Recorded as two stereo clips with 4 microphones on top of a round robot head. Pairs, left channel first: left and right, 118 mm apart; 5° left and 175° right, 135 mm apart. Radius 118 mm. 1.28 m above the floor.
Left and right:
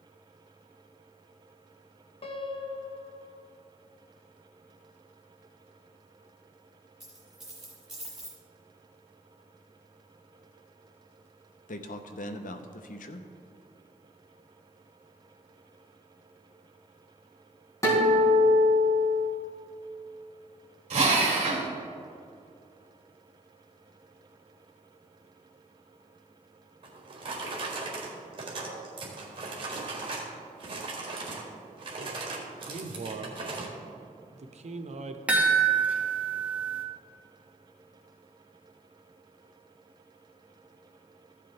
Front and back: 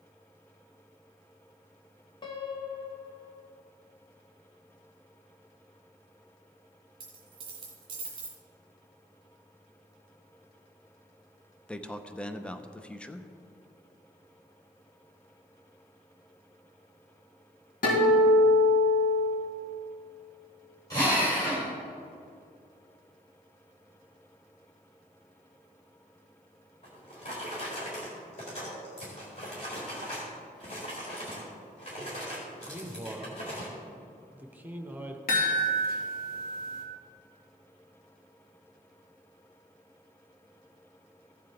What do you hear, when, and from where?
2.2 s a piano: 60° left, 0.8 m
7.0 s a dropped coin: 175° right, 1.2 m
11.7 s a man speaking: 90° left, 0.6 m
17.8 s a guitar: 25° left, 4 m
20.9 s a drill: 65° right, 2 m
26.8 s a drawer: 50° right, 1.7 m
32.7 s a man speaking: 100° right, 0.9 m
35.3 s a chime: 10° right, 1.7 m